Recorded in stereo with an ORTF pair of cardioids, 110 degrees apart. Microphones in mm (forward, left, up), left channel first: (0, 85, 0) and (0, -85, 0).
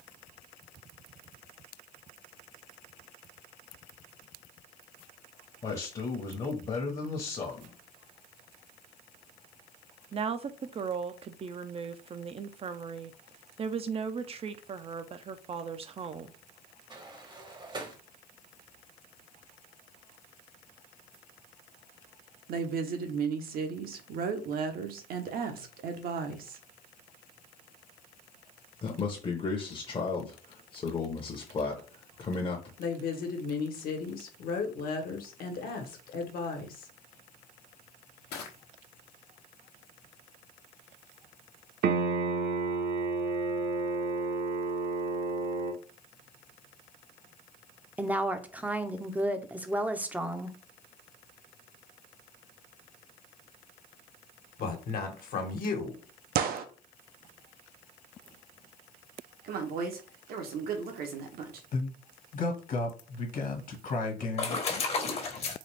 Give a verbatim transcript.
My stew was no better than the sun. Now that the girl could be removed from the infirmary, there was no retreat for her but her father's home. They visited many cities, wrote letters, and asked advice. That must be Grace's child, said old Missus Platt, coming up. They visited many cities, wrote letters, and asked advice. And thou art kind and good as well as strong. But not from you. Come on, boys. There were some good lookers in that bunch. The gup-gup began to cry again.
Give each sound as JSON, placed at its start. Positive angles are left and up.
{"t": 5.6, "sound": "a man speaking", "azimuth_deg": 30, "distance_m": 1.1}
{"t": 10.1, "sound": "a woman speaking", "azimuth_deg": -35, "distance_m": 0.5}
{"t": 16.9, "sound": "a sliding door", "azimuth_deg": -30, "distance_m": 0.9}
{"t": 22.5, "sound": "a woman speaking", "azimuth_deg": -60, "distance_m": 0.9}
{"t": 28.8, "sound": "a man speaking", "azimuth_deg": 30, "distance_m": 0.9}
{"t": 32.8, "sound": "a woman speaking", "azimuth_deg": 60, "distance_m": 1.3}
{"t": 38.3, "sound": "crushing", "azimuth_deg": 70, "distance_m": 1.1}
{"t": 41.8, "sound": "a piano", "azimuth_deg": -70, "distance_m": 1.0}
{"t": 48.0, "sound": "a woman speaking", "azimuth_deg": -10, "distance_m": 0.6}
{"t": 54.6, "sound": "a man speaking", "azimuth_deg": 60, "distance_m": 1.4}
{"t": 56.4, "sound": "a gunshot", "azimuth_deg": -65, "distance_m": 0.6}
{"t": 59.4, "sound": "a woman speaking", "azimuth_deg": -65, "distance_m": 1.0}
{"t": 61.7, "sound": "a man speaking", "azimuth_deg": 50, "distance_m": 1.5}
{"t": 64.4, "sound": "a splash", "azimuth_deg": 40, "distance_m": 1.1}